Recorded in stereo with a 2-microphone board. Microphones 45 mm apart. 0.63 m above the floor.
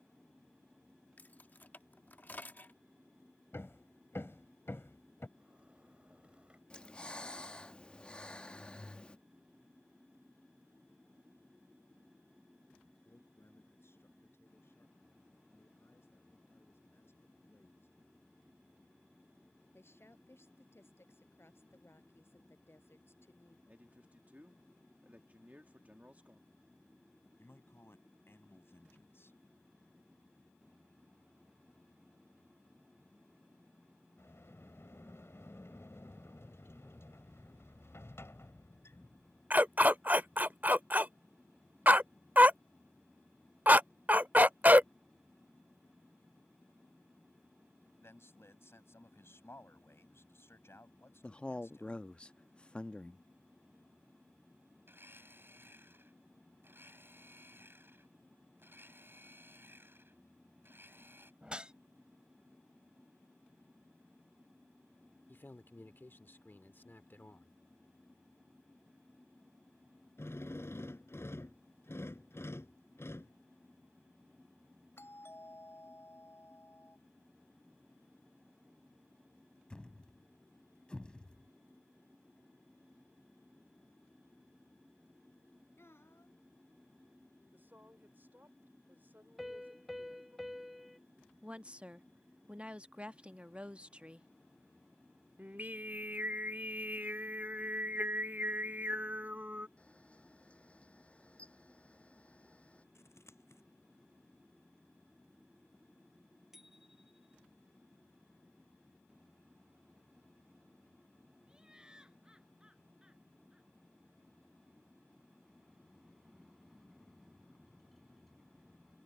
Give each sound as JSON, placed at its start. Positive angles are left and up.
{"t": 1.2, "sound": "keys jangling", "side_deg": 40}
{"t": 3.5, "sound": "hammering", "side_deg": 65}
{"t": 5.4, "sound": "a zipper", "side_deg": -25}
{"t": 6.7, "sound": "breathing", "side_deg": 20}
{"t": 13.1, "sound": "a man speaking", "side_deg": 65}
{"t": 19.7, "sound": "a woman speaking", "side_deg": 65}
{"t": 23.7, "sound": "a man speaking", "side_deg": -35}
{"t": 27.4, "sound": "a man speaking", "side_deg": 65}
{"t": 34.2, "sound": "a sliding door", "side_deg": 75}
{"t": 39.5, "sound": "a dog barking", "side_deg": -40}
{"t": 48.0, "sound": "a man speaking", "side_deg": 70}
{"t": 51.2, "sound": "a man speaking", "side_deg": 25}
{"t": 54.9, "sound": "a blender", "side_deg": -60}
{"t": 61.4, "sound": "a whoosh", "side_deg": -20}
{"t": 65.3, "sound": "a man speaking", "side_deg": 55}
{"t": 70.2, "sound": "a drill", "side_deg": 70}
{"t": 75.0, "sound": "a doorbell", "side_deg": 65}
{"t": 79.7, "sound": "a thud", "side_deg": 20}
{"t": 85.8, "sound": "a child speaking", "side_deg": 70}
{"t": 87.5, "sound": "a woman speaking", "side_deg": -50}
{"t": 89.4, "sound": "a piano", "side_deg": 0}
{"t": 91.4, "sound": "a woman speaking", "side_deg": -25}
{"t": 95.4, "sound": "singing", "side_deg": -45}
{"t": 99.8, "sound": "a camera shutter", "side_deg": 25}
{"t": 103.0, "sound": "scissors", "side_deg": 80}
{"t": 106.5, "sound": "a bicycle bell", "side_deg": -5}
{"t": 111.5, "sound": "laughter", "side_deg": -15}
{"t": 115.4, "sound": "a sliding door", "side_deg": 5}